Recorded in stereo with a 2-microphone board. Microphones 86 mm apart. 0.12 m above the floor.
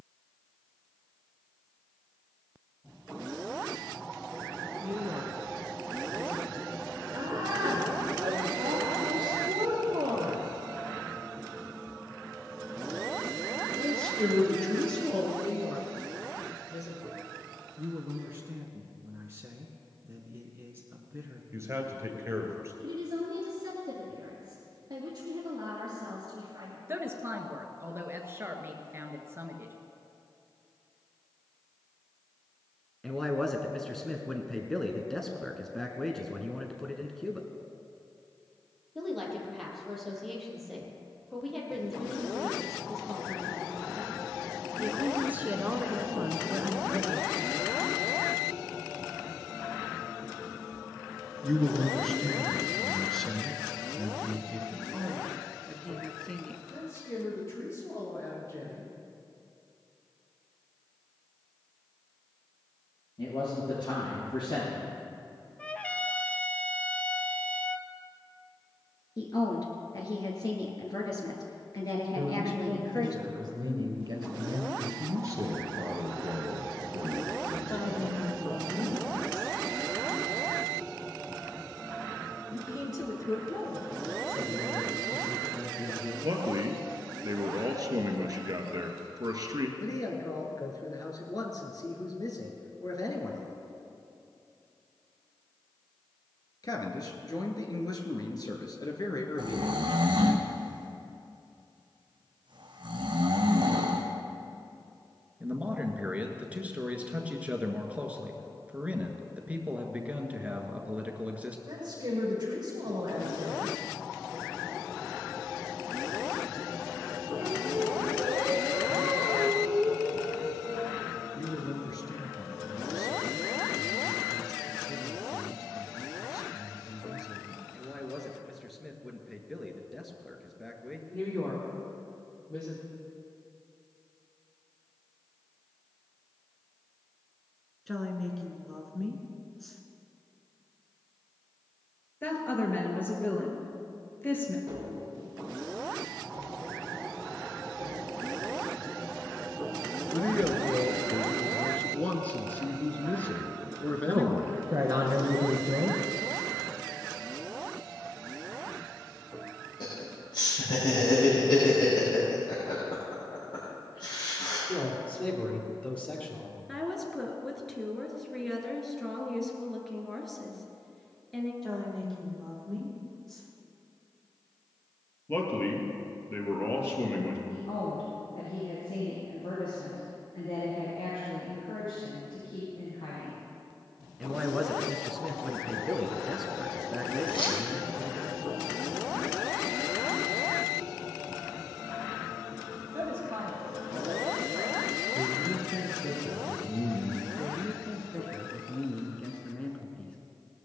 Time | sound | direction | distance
4.8 | a woman speaking | 25° right (ahead or behind) | 1.1 m
7.1 | a woman speaking | 50° right (ahead or behind) | 3 m
13.8 | a man speaking | 10° left (ahead or behind) | 3.5 m
15.4 | a woman speaking | 40° left (ahead or behind) | 2 m
17.8 | a man speaking | 30° right (ahead or behind) | 1.4 m
21.5 | a man speaking | 35° right (ahead or behind) | 2 m
22.8 | a woman speaking | 50° right (ahead or behind) | 2.5 m
26.9 | a woman speaking | 30° right (ahead or behind) | 1.4 m
33.0 | a man speaking | 5° left (ahead or behind) | 1.1 m
39.0 | a woman speaking | centre (ahead or behind) | 3.5 m
44.8 | a woman speaking | 20° right (ahead or behind) | 1.1 m
51.4 | a man speaking | 5° left (ahead or behind) | 1.5 m
54.7 | a woman speaking | 10° left (ahead or behind) | 1.1 m
56.7 | a man speaking | 35° left (ahead or behind) | 5 m
63.2 | a man speaking | 75° left (ahead or behind) | 5.5 m
65.6 | a trumpet | 15° left (ahead or behind) | 0.5 m
69.2 | a woman speaking | 50° left (ahead or behind) | 2 m
72.2 | a man speaking | 55° right (ahead or behind) | 3 m
74.8 | a man speaking | 40° right (ahead or behind) | 3 m
77.7 | a woman speaking | 35° left (ahead or behind) | 4.5 m
82.5 | a man speaking | 40° left (ahead or behind) | 1.9 m
86.2 | a man speaking | 50° right (ahead or behind) | 1.7 m
89.8 | a man speaking | 45° left (ahead or behind) | 2 m
96.6 | a man speaking | 50° left (ahead or behind) | 1.8 m
99.4 | snoring | 65° right (ahead or behind) | 1.5 m
105.4 | a man speaking | 15° right (ahead or behind) | 1.5 m
111.7 | a man speaking | 55° right (ahead or behind) | 5.5 m
117.4 | singing | 25° right (ahead or behind) | 2.5 m
121.3 | a man speaking | 50° left (ahead or behind) | 1.6 m
127.7 | a man speaking | centre (ahead or behind) | 1.7 m
131.1 | a woman speaking | 30° left (ahead or behind) | 4 m
137.9 | a woman speaking | centre (ahead or behind) | 1.4 m
142.2 | a woman speaking | 25° left (ahead or behind) | 2.5 m
144.7 | tapping | 35° right (ahead or behind) | 5.5 m
150.1 | a man speaking | 20° left (ahead or behind) | 1.2 m
154.1 | a man speaking | 35° right (ahead or behind) | 1.4 m
159.8 | laughter | 65° left (ahead or behind) | 5.5 m
164.7 | a man speaking | 15° left (ahead or behind) | 3 m
166.7 | a woman speaking | centre (ahead or behind) | 2 m
171.6 | a woman speaking | 5° left (ahead or behind) | 4 m
175.3 | a man speaking | 30° left (ahead or behind) | 3 m
177.5 | a woman speaking | 80° left | 6 m
184.2 | a man speaking | 5° right (ahead or behind) | 1.5 m
187.3 | keys jangling | 75° left (ahead or behind) | 3.5 m
192.9 | a woman speaking | 30° right (ahead or behind) | 5 m
195.2 | a man speaking | 45° left (ahead or behind) | 2 m
197.4 | a man speaking | 15° left (ahead or behind) | 1.3 m